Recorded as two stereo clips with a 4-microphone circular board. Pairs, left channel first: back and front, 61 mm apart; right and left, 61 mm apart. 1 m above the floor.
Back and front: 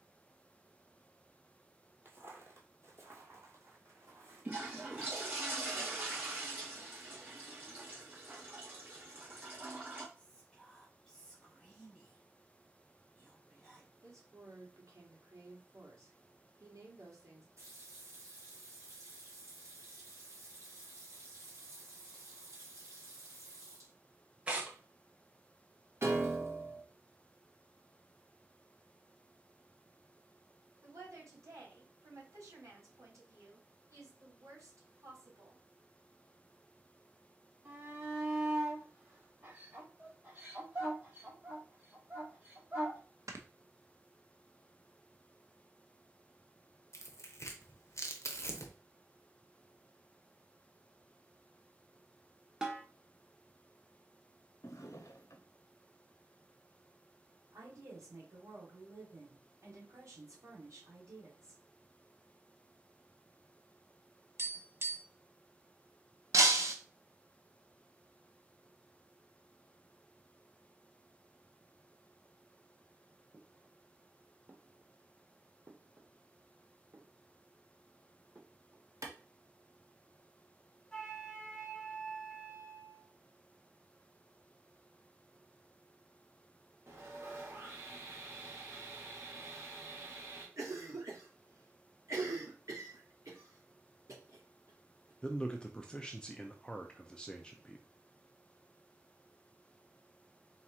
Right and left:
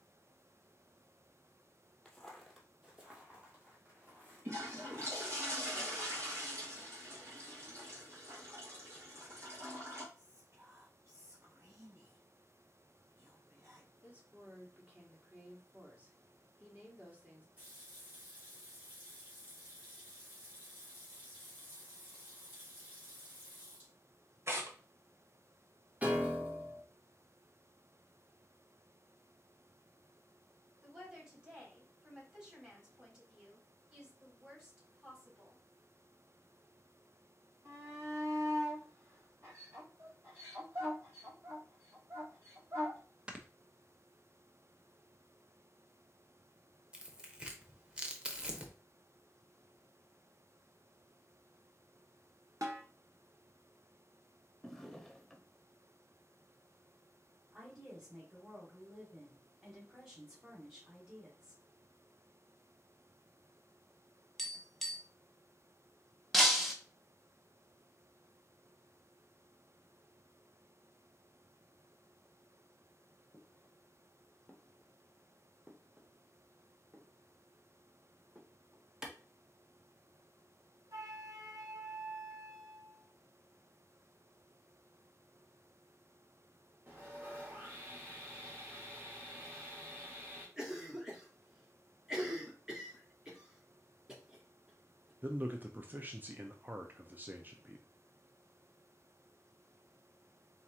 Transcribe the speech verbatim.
This word became the creative force. He named those things. The weather today, from a fisherman's point of view, is the worst possible. Ideas make the world we live in, and impressions furnish ideas. Then look at the proficiency in art of this ancient people.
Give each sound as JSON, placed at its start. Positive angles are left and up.
{"t": 2.0, "sound": "footsteps", "azimuth_deg": -20, "distance_m": 1.3}
{"t": 4.5, "sound": "a toilet flushing", "azimuth_deg": 55, "distance_m": 1.8}
{"t": 10.2, "sound": "whispering", "azimuth_deg": 85, "distance_m": 1.3}
{"t": 14.0, "sound": "a woman speaking", "azimuth_deg": 25, "distance_m": 1.9}
{"t": 17.6, "sound": "a running tap", "azimuth_deg": 30, "distance_m": 2.5}
{"t": 24.5, "sound": "tearing paper", "azimuth_deg": 60, "distance_m": 1.2}
{"t": 26.0, "sound": "a piano", "azimuth_deg": 30, "distance_m": 1.3}
{"t": 30.8, "sound": "a woman speaking", "azimuth_deg": 20, "distance_m": 3.0}
{"t": 37.6, "sound": "a shout", "azimuth_deg": 55, "distance_m": 3.0}
{"t": 43.3, "sound": "snoring", "azimuth_deg": 20, "distance_m": 0.7}
{"t": 46.9, "sound": "tearing paper", "azimuth_deg": 160, "distance_m": 0.9}
{"t": 52.6, "sound": "a snare drum", "azimuth_deg": 75, "distance_m": 1.2}
{"t": 54.6, "sound": "a drawer", "azimuth_deg": -175, "distance_m": 0.7}
{"t": 57.5, "sound": "a woman speaking", "azimuth_deg": 20, "distance_m": 2.5}
{"t": 64.4, "sound": "tapping", "azimuth_deg": -10, "distance_m": 1.0}
{"t": 66.3, "sound": "breaking glass", "azimuth_deg": 0, "distance_m": 0.8}
{"t": 73.3, "sound": "footsteps", "azimuth_deg": -65, "distance_m": 1.3}
{"t": 79.0, "sound": "a clap", "azimuth_deg": 10, "distance_m": 1.0}
{"t": 80.9, "sound": "a flute", "azimuth_deg": 100, "distance_m": 0.8}
{"t": 86.9, "sound": "sawing", "azimuth_deg": 40, "distance_m": 1.9}
{"t": 90.6, "sound": "a cough", "azimuth_deg": 15, "distance_m": 3.0}
{"t": 95.2, "sound": "a man speaking", "azimuth_deg": 115, "distance_m": 0.6}